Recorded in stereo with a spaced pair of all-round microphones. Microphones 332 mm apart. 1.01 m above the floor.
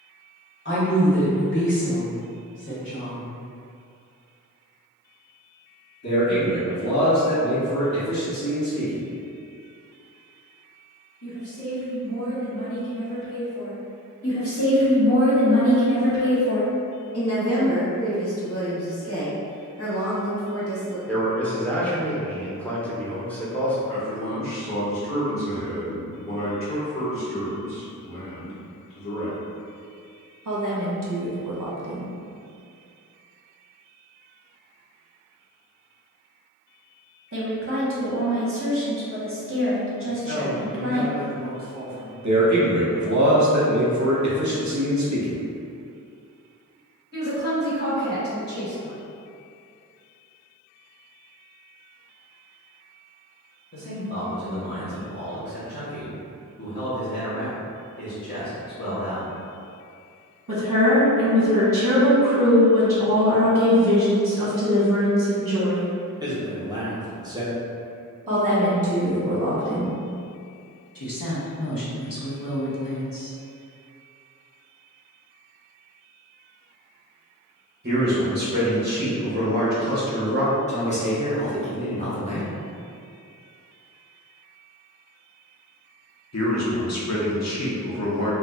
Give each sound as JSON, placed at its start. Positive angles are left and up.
{"t": 0.7, "sound": "a woman speaking", "side_deg": 35, "distance_m": 1.4}
{"t": 6.0, "sound": "a man speaking", "side_deg": 55, "distance_m": 1.3}
{"t": 11.2, "sound": "a woman speaking", "side_deg": 60, "distance_m": 0.9}
{"t": 14.2, "sound": "a woman speaking", "side_deg": 40, "distance_m": 1.3}
{"t": 17.1, "sound": "a woman speaking", "side_deg": 45, "distance_m": 0.9}
{"t": 21.1, "sound": "a man speaking", "side_deg": 5, "distance_m": 0.6}
{"t": 23.9, "sound": "a man speaking", "side_deg": 40, "distance_m": 1.5}
{"t": 30.4, "sound": "a woman speaking", "side_deg": -70, "distance_m": 0.5}
{"t": 37.3, "sound": "a woman speaking", "side_deg": -40, "distance_m": 0.6}
{"t": 40.1, "sound": "a man speaking", "side_deg": -30, "distance_m": 0.9}
{"t": 42.2, "sound": "a man speaking", "side_deg": -60, "distance_m": 0.6}
{"t": 47.1, "sound": "a woman speaking", "side_deg": 30, "distance_m": 1.4}
{"t": 53.7, "sound": "a man speaking", "side_deg": 30, "distance_m": 1.0}
{"t": 60.5, "sound": "a woman speaking", "side_deg": -60, "distance_m": 0.8}
{"t": 66.2, "sound": "a man speaking", "side_deg": -10, "distance_m": 0.7}
{"t": 68.3, "sound": "a woman speaking", "side_deg": -25, "distance_m": 0.7}
{"t": 71.0, "sound": "a woman speaking", "side_deg": 80, "distance_m": 0.7}
{"t": 77.8, "sound": "a man speaking", "side_deg": -30, "distance_m": 0.8}
{"t": 80.7, "sound": "a man speaking", "side_deg": 20, "distance_m": 0.5}
{"t": 86.3, "sound": "a man speaking", "side_deg": 50, "distance_m": 0.6}